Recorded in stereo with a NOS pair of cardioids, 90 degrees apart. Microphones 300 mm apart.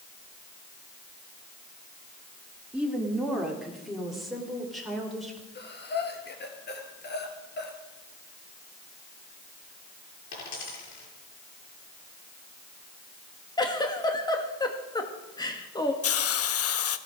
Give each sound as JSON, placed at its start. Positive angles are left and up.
{"t": 2.7, "sound": "a woman speaking", "azimuth_deg": -5, "distance_m": 2.5}
{"t": 5.5, "sound": "breathing", "azimuth_deg": 35, "distance_m": 3.5}
{"t": 10.3, "sound": "a dropped coin", "azimuth_deg": 65, "distance_m": 7.5}
{"t": 13.6, "sound": "a giggle", "azimuth_deg": 15, "distance_m": 2.5}
{"t": 16.0, "sound": "a hiss", "azimuth_deg": 55, "distance_m": 1.0}